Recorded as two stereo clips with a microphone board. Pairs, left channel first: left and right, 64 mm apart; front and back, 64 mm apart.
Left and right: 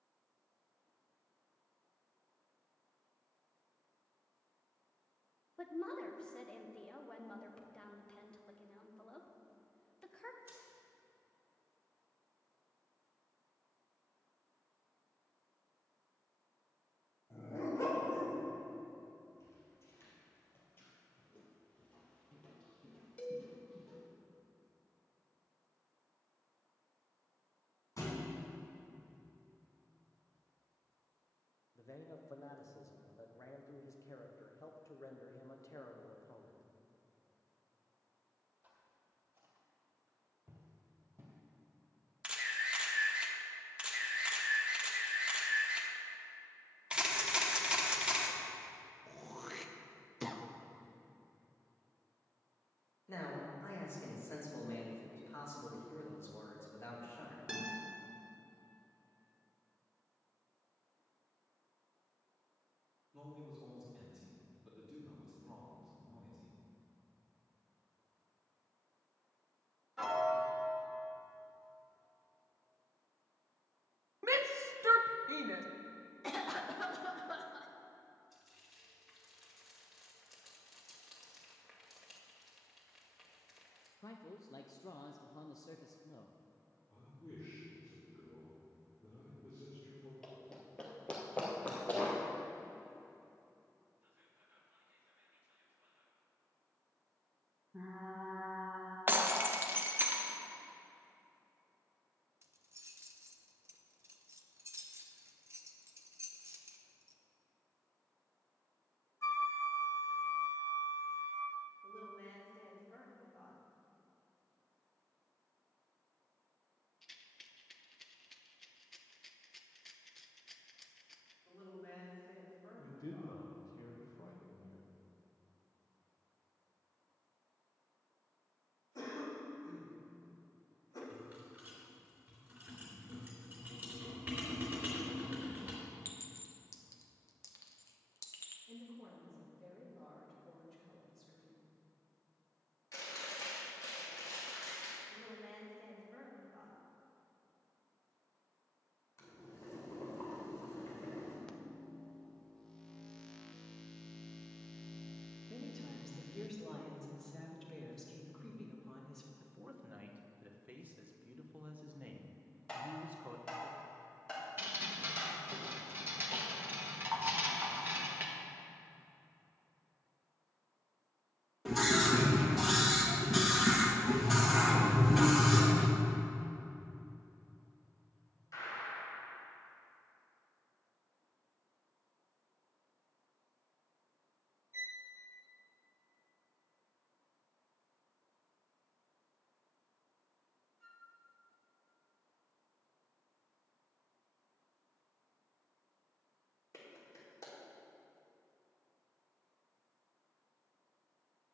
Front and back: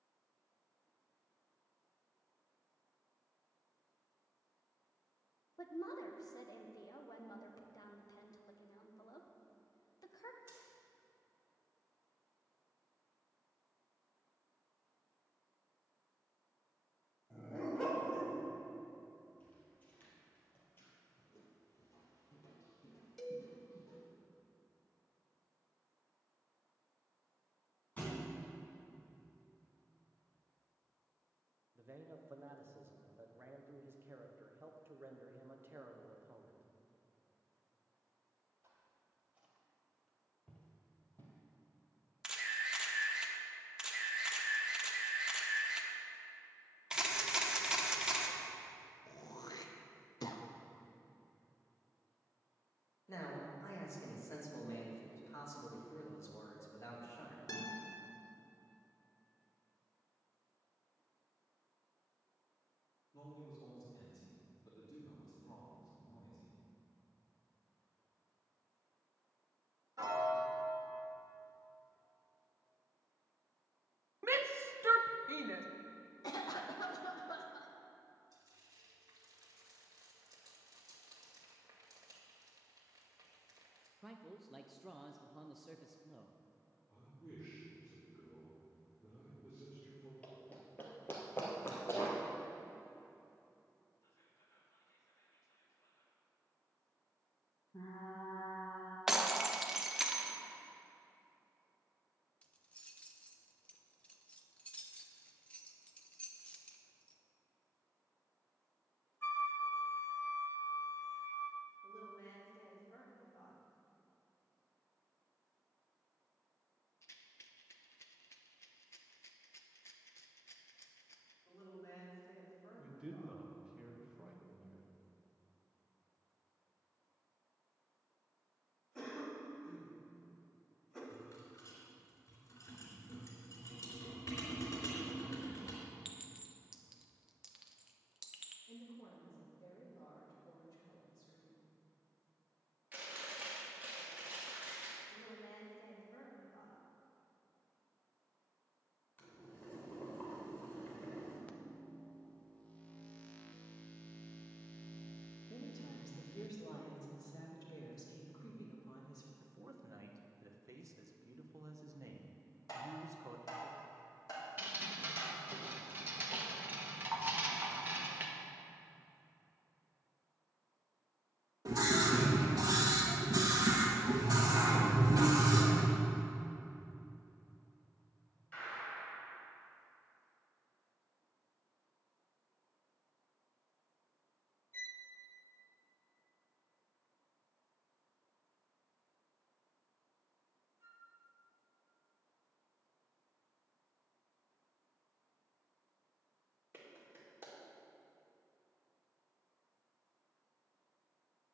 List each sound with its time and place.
5.6 s a woman speaking: 15° left, 1.0 m
10.5 s a dropped coin: 140° right, 2 m
17.3 s a dog barking: 75° left, 2 m
19.4 s footsteps: 65° left, 2.5 m; by 24.1 s 5° left, 3 m
23.2 s a cowbell: 75° left, 1.5 m
28.0 s a thud: 65° left, 4 m
31.8 s a man speaking: 125° left, 1.0 m
38.6 s footsteps: 145° right, 2.5 m; by 41.4 s 40° right, 2.5 m
42.2 s a camera shutter: 125° right, 1.1 m
49.1 s throat clearing: straight ahead, 0.7 m
53.1 s a man speaking: 40° left, 2 m
57.5 s a guitar: 20° right, 3.5 m
63.1 s a man speaking: 10° right, 3 m
70.0 s a piano: 175° right, 1.6 m
74.2 s a shout: 130° right, 0.6 m
76.2 s a cough: straight ahead, 0.8 m
78.3 s frying: 175° right, 1.8 m
84.0 s a man speaking: 90° left, 0.5 m
86.9 s a man speaking: 65° left, 4 m
90.2 s running footsteps: 20° left, 1.7 m; by 92.2 s 30° left, 2.5 m
94.0 s whispering: 30° right, 2.5 m
97.7 s frying: 20° right, 1.8 m
99.1 s breaking glass: 105° right, 0.8 m
102.4 s keys jangling: 65° right, 0.7 m
109.2 s a flute: 50° left, 0.9 m
111.8 s a woman speaking: 35° left, 3 m
117.0 s a rattle: 5° left, 0.7 m
121.5 s a woman speaking: 30° left, 4 m
122.8 s a man speaking: 105° left, 1.7 m
128.9 s a cough: 80° left, 3.5 m
131.1 s a rattle: 25° right, 3.5 m
136.1 s a clink: 105° left, 0.8 m
138.7 s a woman speaking: 10° left, 2.0 m
142.9 s chewing: 115° left, 2 m
145.1 s a woman speaking: 5° right, 3 m
149.2 s boiling: 55° left, 2.5 m
151.5 s a microwave: 35° left, 0.6 m
155.5 s a woman speaking: 5° left, 2 m
159.4 s a man speaking: 150° right, 0.9 m
162.7 s tapping: 15° left, 3 m
164.6 s dripping: 135° right, 1.1 m
171.7 s a scream: 175° right, 1.4 m
178.5 s a gunshot: 65° left, 3.5 m
184.7 s a violin: 50° right, 0.7 m
190.8 s a flute: 170° left, 2.0 m
196.7 s a clap: 120° left, 2.5 m